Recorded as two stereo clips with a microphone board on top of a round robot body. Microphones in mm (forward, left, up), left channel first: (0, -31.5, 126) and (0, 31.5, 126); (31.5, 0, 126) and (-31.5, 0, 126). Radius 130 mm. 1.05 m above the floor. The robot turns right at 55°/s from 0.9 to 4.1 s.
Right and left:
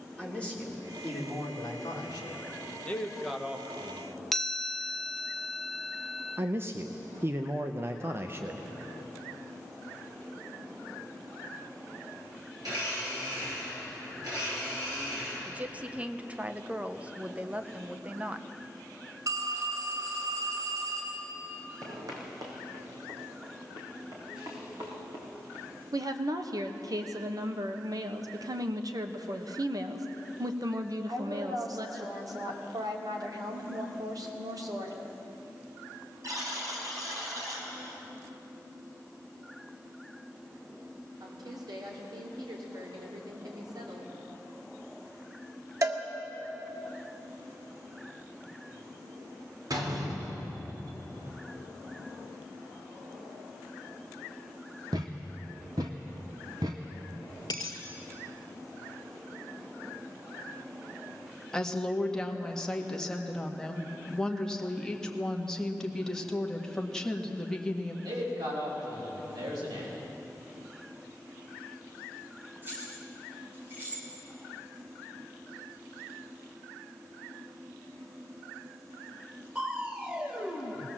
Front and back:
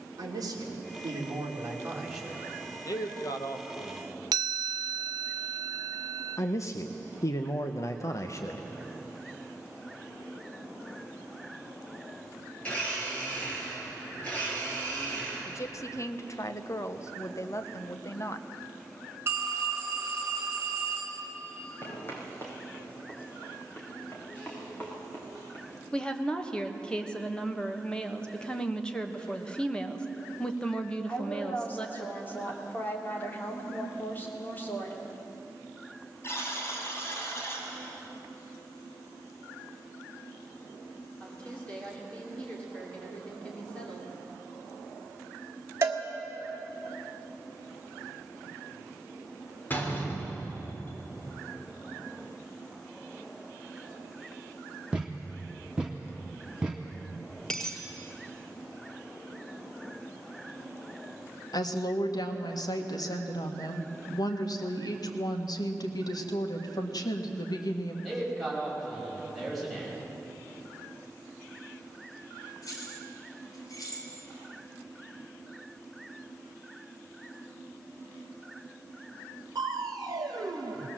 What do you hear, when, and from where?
0.2 s a man speaking: 165° right, 3.5 m; by 2.5 s 75° right, 3.5 m
2.9 s a man speaking: 20° right, 1.6 m; by 4.2 s 50° left, 1.6 m
4.3 s a chime: 175° right, 0.6 m
6.4 s a man speaking: 35° left, 0.8 m
12.6 s a blender: 70° left, 9 m
15.4 s a woman speaking: 25° left, 1.0 m
19.3 s a phone ringing: 120° left, 4.5 m
21.8 s footsteps: 60° left, 3 m; by 25.8 s 70° left, 5.5 m
25.9 s a woman speaking: 75° left, 1.4 m
31.1 s a woman speaking: 65° left, 2.5 m
36.2 s a buzzer: 55° left, 4 m
41.2 s a woman speaking: 75° left, 2.5 m
45.8 s a cowbell: 130° left, 1.7 m
49.7 s a door slam: 65° left, 3.5 m
54.9 s a thud: 105° left, 0.6 m
57.5 s a dropped coin: 85° right, 1.3 m
61.5 s a woman speaking: 10° right, 1.6 m
68.0 s a man speaking: 90° left, 5.5 m
72.6 s keys jangling: 30° left, 3 m
79.5 s crushing: 160° left, 1.4 m